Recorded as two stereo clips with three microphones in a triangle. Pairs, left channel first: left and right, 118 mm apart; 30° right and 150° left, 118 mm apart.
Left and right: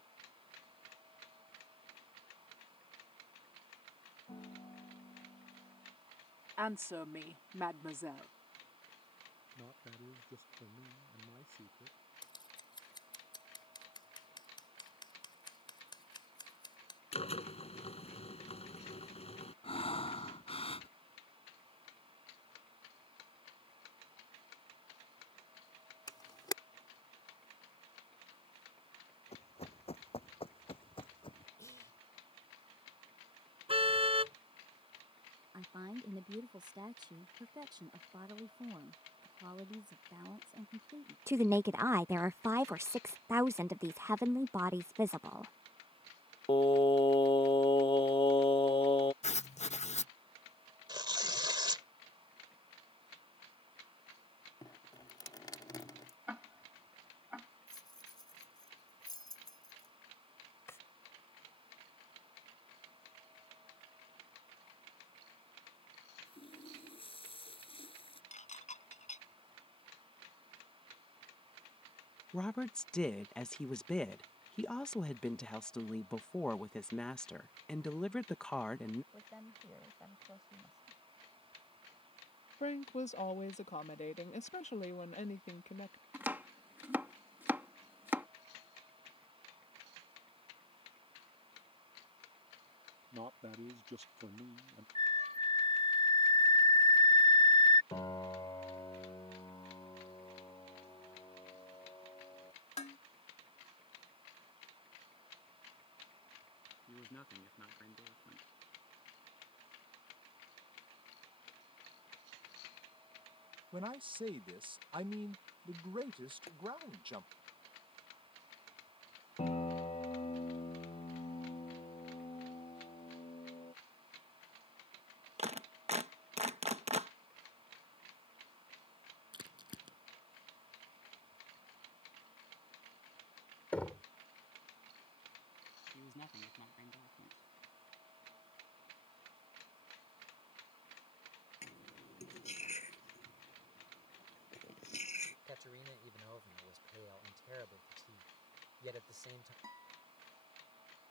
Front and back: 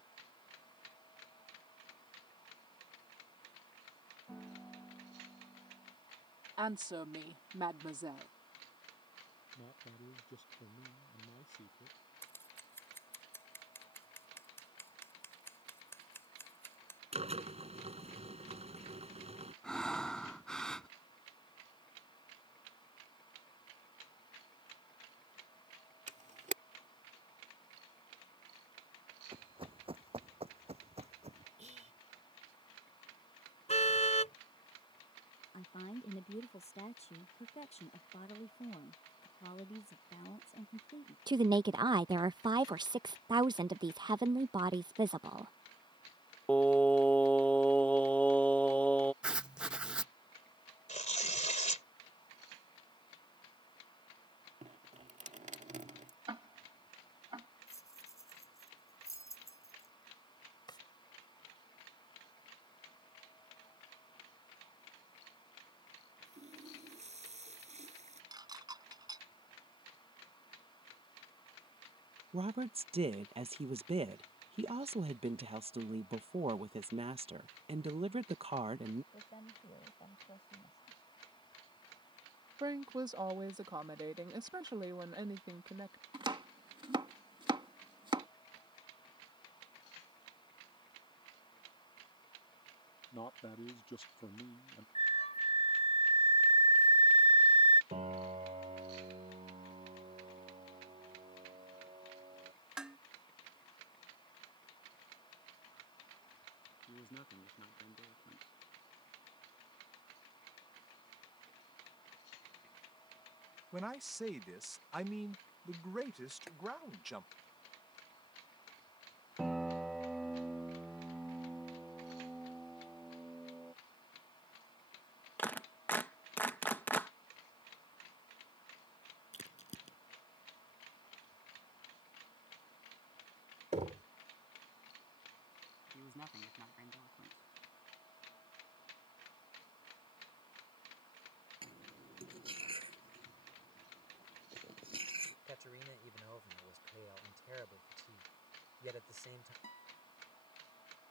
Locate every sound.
4.3 s a piano: 45° left
6.6 s a woman speaking: 160° right
9.6 s a man speaking: 20° right
12.2 s scissors: 40° left
17.1 s a drill: 120° left
19.6 s breathing: 55° left
26.1 s a camera shutter: 145° left
29.3 s running footsteps: 110° left; by 31.5 s 130° left
31.6 s whispering: 155° left
33.7 s a car horn: 55° right
35.5 s a woman speaking: 40° right
41.3 s a woman speaking: 155° right
46.5 s singing: 45° left
49.2 s writing: 70° left
50.9 s tearing paper: 40° right
54.6 s dripping: 145° left
56.3 s ticking: 165° right
57.7 s keys jangling: 35° left
60.7 s a drawer: 20° left
66.2 s a running tap: 130° left
68.3 s dishes clattering: 95° left
72.3 s a woman speaking: 170° left
79.1 s a woman speaking: 5° right
82.6 s a woman speaking: 95° left
86.1 s chopping: 165° right
93.1 s a man speaking: 70° right
95.0 s a flute: 65° right
97.9 s a piano: 145° left
102.8 s dishes clattering: 65° left
106.9 s a man speaking: 15° left
113.7 s a man speaking: 120° right
116.5 s boiling: 60° left
119.4 s a piano: 60° left
125.4 s a clap: 105° right
129.3 s a crack: 40° right
133.7 s knocking: 170° left
135.9 s a man speaking: 80° left
141.6 s cutlery clinking: 110° left
145.5 s a man speaking: 145° right
149.6 s a guitar: 30° right